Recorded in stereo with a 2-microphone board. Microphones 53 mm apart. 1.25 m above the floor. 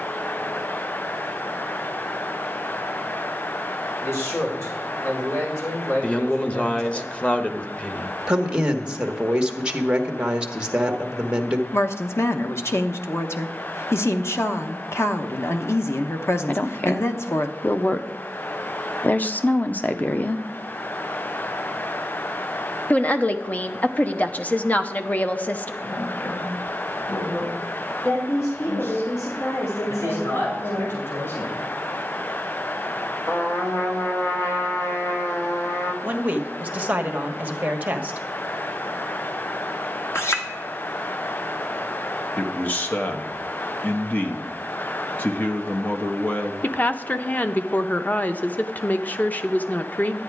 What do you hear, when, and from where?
4.0 s a man speaking: 65° left (ahead or behind), 5.5 m
6.0 s a man speaking: 25° left (ahead or behind), 1.0 m
8.3 s a woman speaking: 20° right (ahead or behind), 1.3 m
11.7 s a woman speaking: 60° left (ahead or behind), 1.0 m
16.5 s a woman speaking: 35° left (ahead or behind), 0.7 m
22.9 s a woman speaking: 30° left (ahead or behind), 0.8 m
25.8 s a woman speaking: 45° left (ahead or behind), 5 m
28.0 s a woman speaking: 80° left, 3 m
29.9 s a man speaking: 50° left (ahead or behind), 7 m
33.3 s a trumpet: 75° left (ahead or behind), 2 m
36.0 s a man speaking: 30° right (ahead or behind), 1.3 m
40.1 s a clink: 60° left (ahead or behind), 1.4 m
42.4 s a man speaking: 35° left (ahead or behind), 1.2 m
46.6 s a woman speaking: 35° left (ahead or behind), 0.7 m